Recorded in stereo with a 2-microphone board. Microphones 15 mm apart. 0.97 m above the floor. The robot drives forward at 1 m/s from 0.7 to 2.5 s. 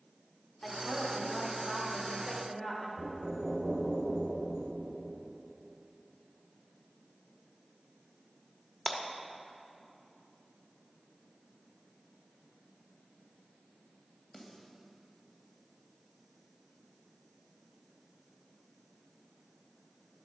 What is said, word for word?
Hani böyle online classes etcetera.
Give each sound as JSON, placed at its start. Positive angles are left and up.
{"t": 0.6, "sound": "a woman speaking", "side_deg": 70, "distance_m": 3.0}
{"t": 3.0, "sound": "knocking", "side_deg": -20, "distance_m": 2.5}
{"t": 8.9, "sound": "breaking glass", "side_deg": 20, "distance_m": 1.3}
{"t": 14.3, "sound": "a snare drum", "side_deg": 70, "distance_m": 2.5}